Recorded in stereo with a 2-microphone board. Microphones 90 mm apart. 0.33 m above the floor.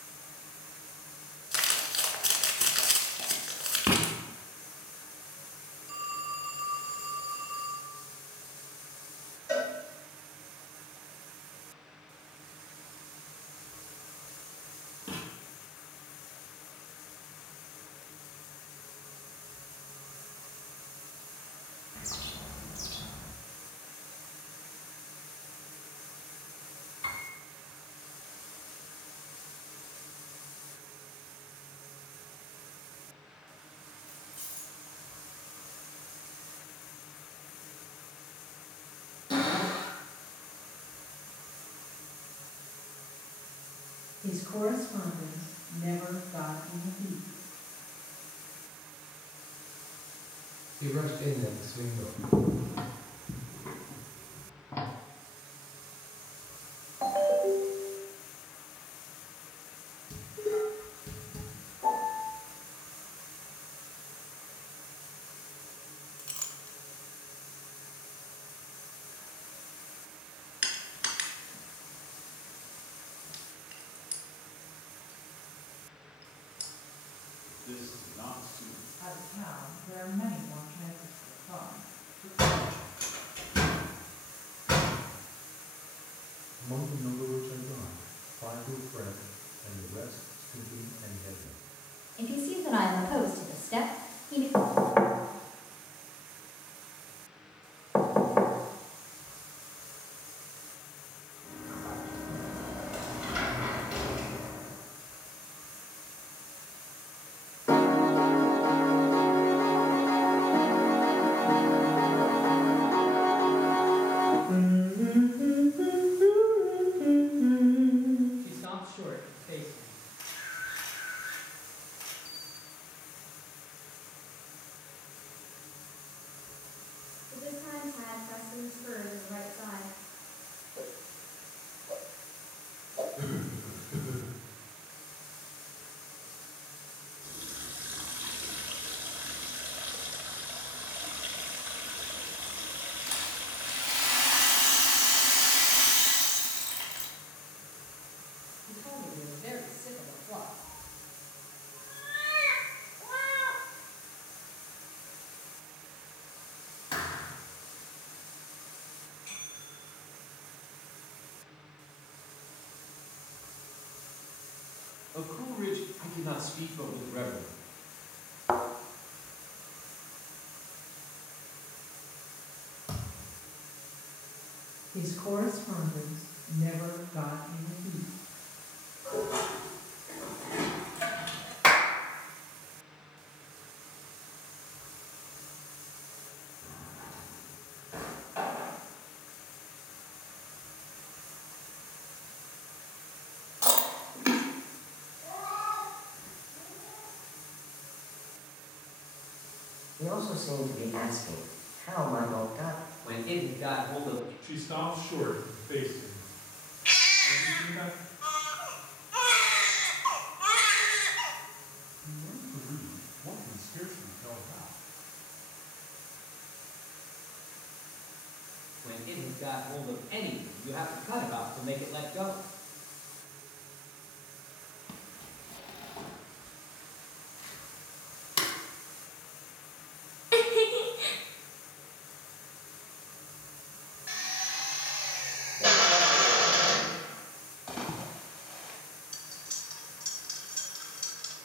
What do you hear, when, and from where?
1.5 s crumpling: 5° right (ahead or behind), 0.7 m
3.9 s writing: 25° right (ahead or behind), 0.7 m
5.9 s a phone ringing: 10° right (ahead or behind), 1.0 m
9.5 s a cowbell: 40° left (ahead or behind), 1.8 m
15.1 s writing: 55° left (ahead or behind), 2 m
21.9 s a bird: 40° left (ahead or behind), 0.7 m
27.0 s a piano: 75° right (ahead or behind), 0.7 m
34.0 s keys jangling: 65° left (ahead or behind), 1.9 m
39.3 s a cupboard door: 60° left (ahead or behind), 1.9 m
44.2 s a woman speaking: 40° left (ahead or behind), 1.3 m
50.8 s a man speaking: 30° right (ahead or behind), 1.1 m
52.2 s a crack: 30° left (ahead or behind), 0.5 m
57.0 s a ringtone: 35° right (ahead or behind), 0.6 m
60.1 s dishes clattering: 65° left (ahead or behind), 1.9 m
61.8 s a piano: 80° left, 1.9 m
66.2 s a clink: 15° left (ahead or behind), 0.5 m
70.6 s crushing: 15° right (ahead or behind), 0.8 m
77.5 s a man speaking: 40° left (ahead or behind), 1.7 m
79.0 s a woman speaking: 30° left (ahead or behind), 2 m
82.4 s a door slam: 50° left (ahead or behind), 2 m
86.6 s a man speaking: 30° right (ahead or behind), 1.1 m
92.2 s a woman speaking: 20° left (ahead or behind), 0.8 m
94.5 s knocking: 15° left (ahead or behind), 0.5 m
101.4 s a sliding door: 10° right (ahead or behind), 0.8 m
107.7 s a piano: 30° left (ahead or behind), 0.7 m
114.5 s singing: 15° right (ahead or behind), 0.9 m
118.4 s a man speaking: 40° left (ahead or behind), 1.1 m
120.2 s a camera shutter: 55° left (ahead or behind), 1.0 m
122.2 s a bell: 15° left (ahead or behind), 1.3 m
127.3 s a woman speaking: 10° left (ahead or behind), 1.3 m
130.8 s a whoosh: 80° right, 0.9 m
133.2 s laughter: 5° right (ahead or behind), 1.1 m
137.2 s a running tap: 20° right (ahead or behind), 0.5 m
143.1 s a rattle: 5° right (ahead or behind), 1.4 m
148.7 s a man speaking: 20° left (ahead or behind), 2 m
150.6 s a cat meowing: 60° left (ahead or behind), 1.0 m
156.9 s a thud: 65° left (ahead or behind), 0.8 m
159.2 s a bell: 35° left (ahead or behind), 2 m
165.1 s a man speaking: 30° left (ahead or behind), 1.2 m
168.5 s a thud: 10° right (ahead or behind), 0.5 m
172.9 s a thud: 45° left (ahead or behind), 1.5 m
174.9 s a woman speaking: 35° left (ahead or behind), 1.1 m
179.1 s dishes clattering: 30° left (ahead or behind), 0.7 m
181.6 s a clap: 10° left (ahead or behind), 0.8 m
186.6 s a drawer: 25° right (ahead or behind), 0.7 m
193.6 s chewing: 30° right (ahead or behind), 0.7 m
195.2 s a cat meowing: 70° left (ahead or behind), 1.5 m
200.0 s a man speaking: 20° left (ahead or behind), 1.3 m
203.0 s a man speaking: 35° left (ahead or behind), 1.9 m
204.4 s a man speaking: 45° left (ahead or behind), 1.6 m
206.8 s a baby crying: 15° left (ahead or behind), 0.6 m
212.0 s a man speaking: 35° right (ahead or behind), 1.2 m
218.8 s a man speaking: 25° right (ahead or behind), 0.9 m
224.9 s crumpling: 80° left, 0.7 m
230.3 s a giggle: 35° left (ahead or behind), 0.6 m
234.1 s a drill: 20° right (ahead or behind), 0.8 m
237.7 s a splash: 10° left (ahead or behind), 0.8 m
239.1 s cutlery clinking: 10° left (ahead or behind), 0.8 m